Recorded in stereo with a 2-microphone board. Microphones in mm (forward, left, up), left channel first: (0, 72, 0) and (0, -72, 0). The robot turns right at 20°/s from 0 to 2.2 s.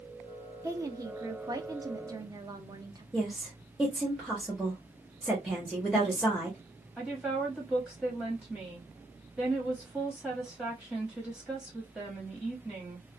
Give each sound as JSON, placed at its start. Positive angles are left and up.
{"t": 0.6, "sound": "a woman speaking", "side_deg": -20, "distance_m": 0.5}
{"t": 3.1, "sound": "a woman speaking", "side_deg": 0, "distance_m": 1.0}
{"t": 7.0, "sound": "a woman speaking", "side_deg": -5, "distance_m": 1.4}